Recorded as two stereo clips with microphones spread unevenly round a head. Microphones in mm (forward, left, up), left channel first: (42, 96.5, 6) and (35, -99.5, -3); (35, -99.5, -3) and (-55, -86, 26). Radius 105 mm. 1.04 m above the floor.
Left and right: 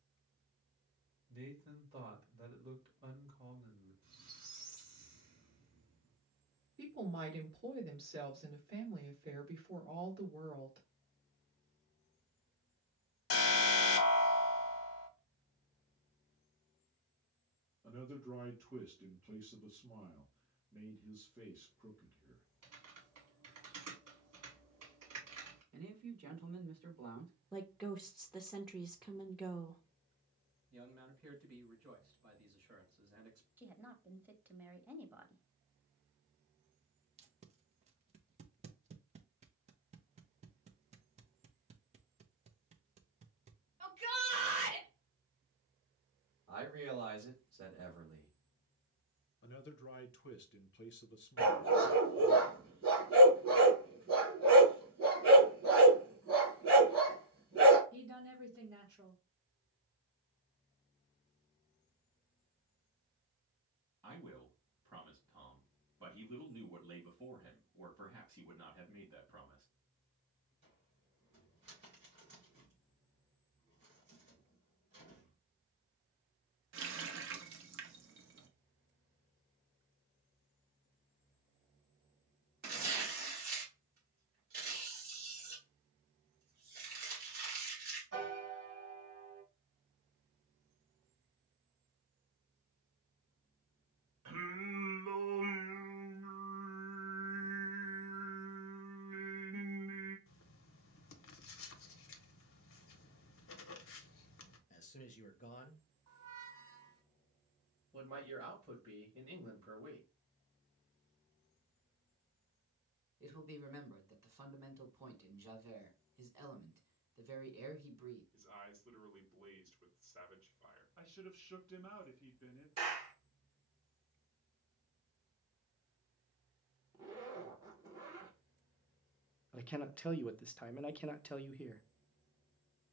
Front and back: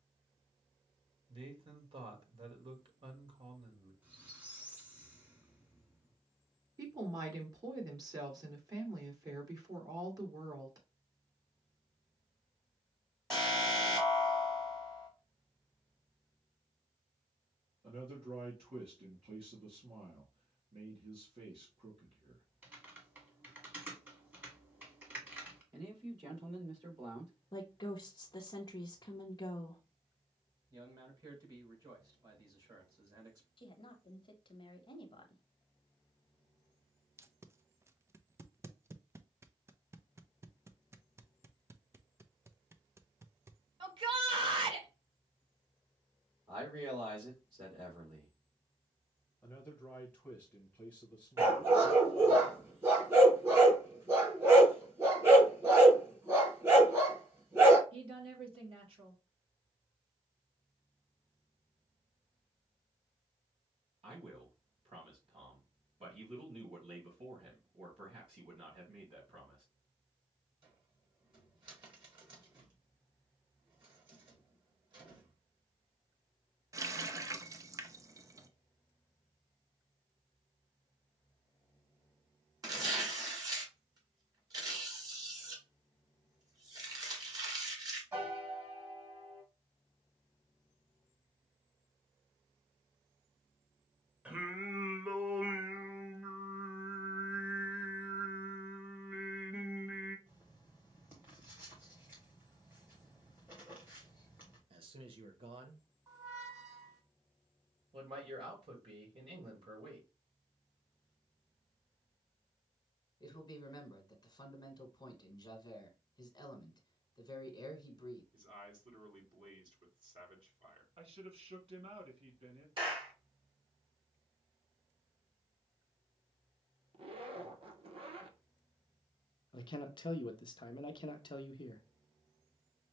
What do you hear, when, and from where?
1.3 s a man speaking: 155° right, 1.6 m
4.0 s a squeak: 135° right, 1.5 m
6.8 s a woman speaking: 140° right, 1.9 m
13.3 s an alarm: 85° left, 0.7 m
17.8 s a man speaking: 170° right, 2 m
22.6 s typing on a keyboard: 120° right, 1.8 m
25.7 s a man speaking: 145° right, 2.5 m
27.5 s a woman speaking: 5° right, 0.7 m
30.7 s a man speaking: 140° right, 3.5 m
33.6 s a woman speaking: 10° right, 0.9 m
37.2 s tape being pulled: 115° right, 0.5 m
43.8 s a shout: 155° right, 1.8 m
46.5 s a man speaking: 145° right, 2.5 m
49.4 s a man speaking: 60° left, 0.9 m
51.4 s a dog barking: 135° right, 3.5 m
57.9 s a woman speaking: 160° right, 3 m
64.0 s a man speaking: 160° right, 1.8 m
70.6 s a cupboard door: 155° right, 3.5 m
76.7 s a running tap: 130° right, 0.7 m
82.6 s tearing paper: 145° right, 2 m
88.1 s a piano: 135° right, 2.5 m
94.2 s singing: 110° right, 1.3 m
100.3 s writing: 85° left, 0.7 m
104.7 s a man speaking: 135° left, 0.6 m
106.1 s a squeak: 135° right, 2.0 m
107.9 s a man speaking: 155° right, 1.7 m
113.2 s a man speaking: 20° right, 1.2 m
118.3 s a man speaking: 160° right, 3 m
121.0 s a man speaking: 165° right, 2 m
122.8 s a clap: 155° right, 3.5 m
126.9 s a zipper: 165° right, 0.9 m
129.5 s a man speaking: 5° left, 0.5 m